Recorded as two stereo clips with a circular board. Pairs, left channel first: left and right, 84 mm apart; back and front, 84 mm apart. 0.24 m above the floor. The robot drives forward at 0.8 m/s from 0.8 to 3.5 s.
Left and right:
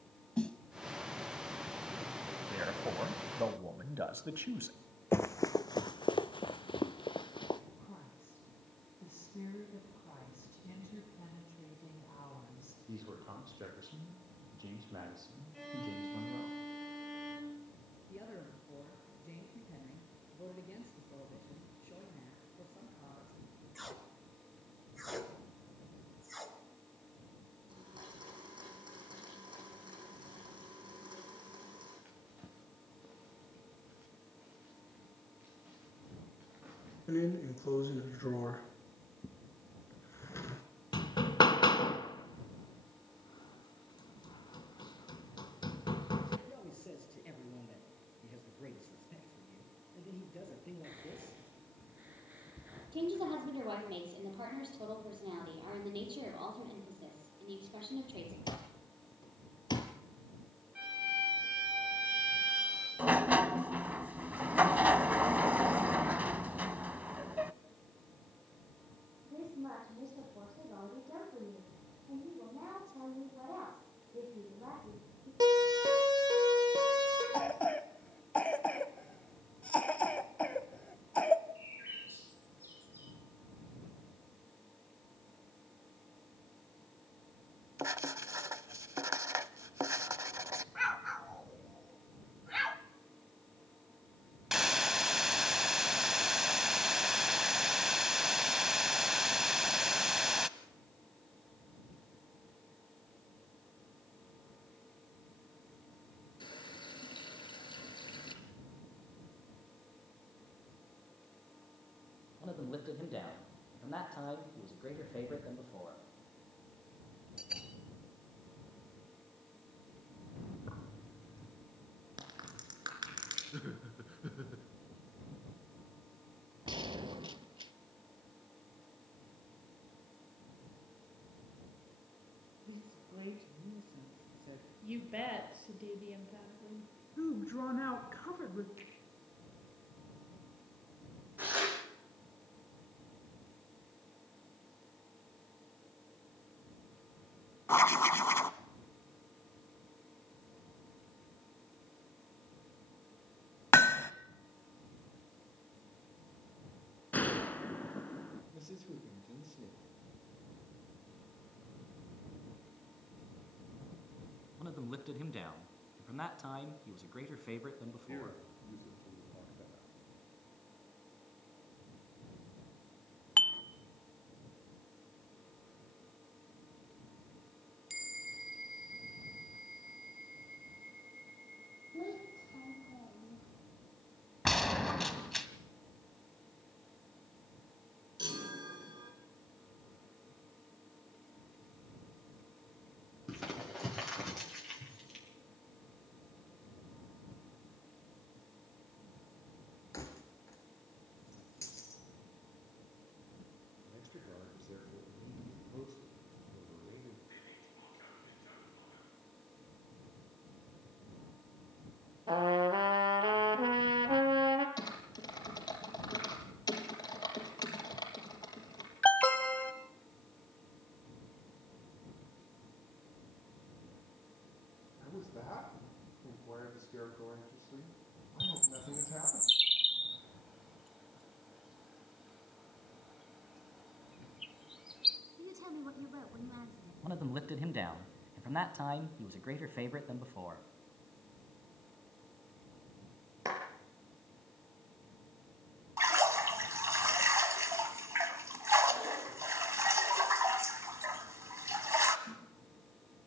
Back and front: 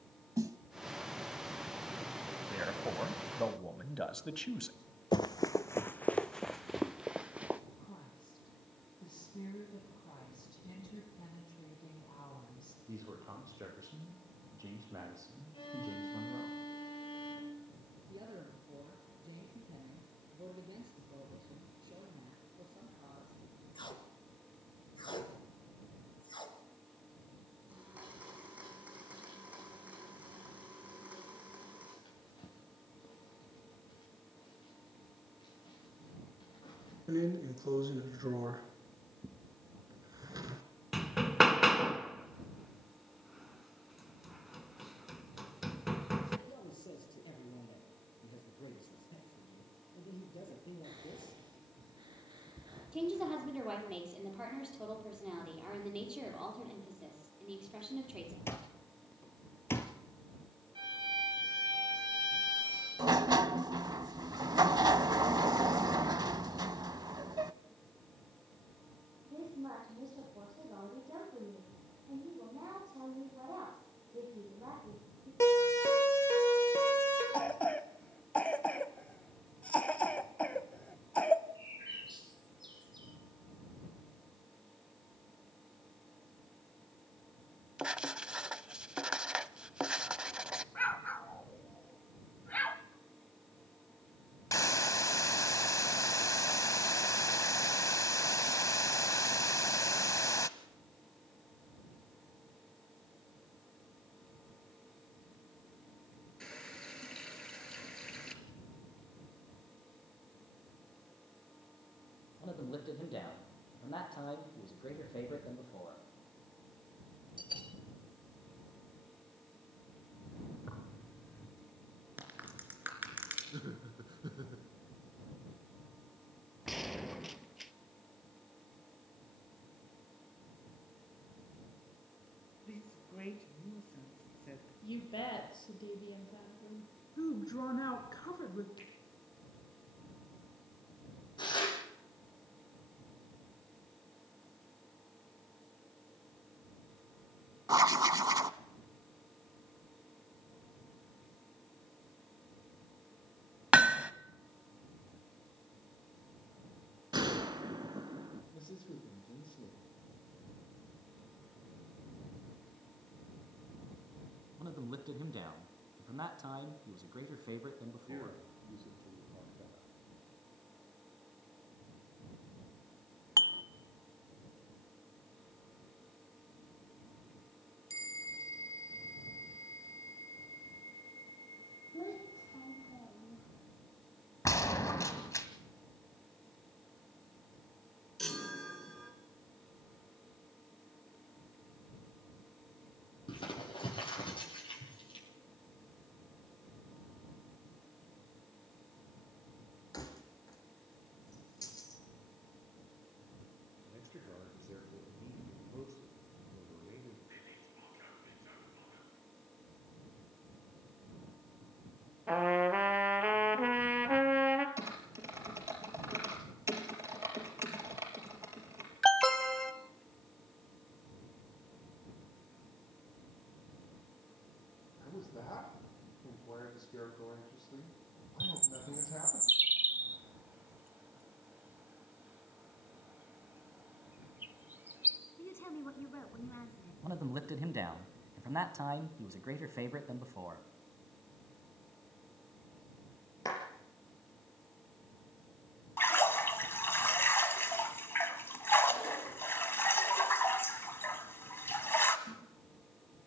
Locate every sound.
0.4 s a snare drum: 20° left, 0.9 m
2.5 s a man speaking: 50° right, 1.6 m; by 4.8 s 105° right, 1.4 m
5.1 s running footsteps: 150° left, 0.7 m; by 7.6 s 75° left, 1.3 m
7.8 s a woman speaking: 150° left, 8.5 m
12.9 s a man speaking: 50° right, 6.5 m
15.5 s a violin: straight behind, 5.5 m
18.1 s a man speaking: 20° left, 4 m
23.8 s tape being pulled: straight behind, 2.5 m
27.7 s a blender: 70° right, 9.5 m
32.0 s a drawer: 160° right, 7 m
37.1 s a drawer: 35° left, 2.0 m
40.9 s hammering: 85° left, 1.0 m
46.5 s a man speaking: 165° left, 5.5 m
50.8 s whispering: 20° right, 4.5 m
52.9 s a woman speaking: 80° right, 8.5 m
58.5 s an alarm clock: 120° left, 2.5 m
60.8 s a violin: 15° right, 9.5 m
63.0 s a sliding door: 25° right, 0.5 m
69.2 s a woman speaking: 45° right, 10 m
75.4 s a siren: 125° right, 6 m; by 77.2 s 115° right, 6.5 m
77.3 s a cough: 135° left, 1.0 m
81.5 s a bird: 25° right, 7 m
87.8 s writing: 75° right, 0.5 m
90.8 s an explosion: 175° right, 1.0 m
94.5 s a hiss: 170° right, 0.6 m
106.4 s a running tap: 100° left, 2.5 m
112.4 s a man speaking: 165° left, 7.5 m
117.4 s a bell: 10° right, 1.3 m
120.7 s tearing paper: 120° left, 4.5 m
122.2 s a crack: 65° right, 3.5 m
123.5 s laughter: 15° right, 2 m
126.7 s a gunshot: 90° right, 0.8 m
132.7 s a man speaking: 105° right, 5 m
134.8 s a woman speaking: 165° right, 4.5 m
137.2 s a woman speaking: 145° left, 3.5 m
138.8 s a finger snap: 150° right, 7 m
141.4 s tearing paper: 160° right, 6 m
147.7 s writing: 35° left, 0.6 m
153.7 s hammering: 65° left, 1.0 m
157.1 s a gunshot: 20° left, 1.3 m
158.5 s a man speaking: 175° right, 5.5 m
164.6 s a man speaking: straight ahead, 2 m
168.1 s a man speaking: 35° left, 4.5 m
173.4 s dishes clattering: 25° left, 1.2 m
177.9 s a bell: 175° right, 1.6 m
181.9 s a child speaking: 125° left, 7 m
184.4 s a gunshot: 175° left, 1.9 m
188.2 s a chime: 95° right, 3.5 m
193.3 s crumpling: straight behind, 9.5 m
199.9 s keys jangling: 140° left, 3 m
203.8 s a man speaking: 55° right, 5 m
207.3 s whispering: 50° left, 4 m
212.3 s a trumpet: 70° right, 1.6 m
214.8 s typing on a keyboard: 55° left, 3.5 m
219.0 s an alarm: 110° left, 1.6 m
225.0 s a man speaking: 145° left, 9.5 m
228.4 s a bird: 15° right, 0.6 m
235.4 s a woman speaking: 125° right, 2.5 m
237.0 s a man speaking: 35° right, 1.4 m
243.4 s a clap: 140° right, 5 m
246.0 s a splash: 130° right, 1.2 m
252.3 s a snare drum: 155° right, 9 m